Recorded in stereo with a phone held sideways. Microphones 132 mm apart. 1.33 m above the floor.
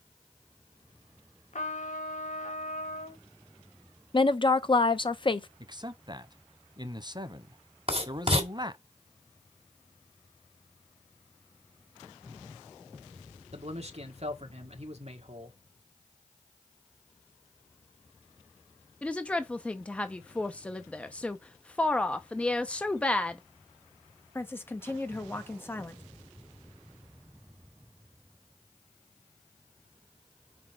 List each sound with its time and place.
1.5 s a trumpet: 65° left (ahead or behind), 1.0 m
4.1 s a woman speaking: 40° left (ahead or behind), 0.7 m
5.6 s a man speaking: 35° right (ahead or behind), 0.7 m
7.9 s writing: 45° right (ahead or behind), 2.5 m
13.5 s a man speaking: 55° right (ahead or behind), 1.5 m
19.0 s a woman speaking: 10° left (ahead or behind), 0.6 m
24.4 s a woman speaking: 15° left (ahead or behind), 1.1 m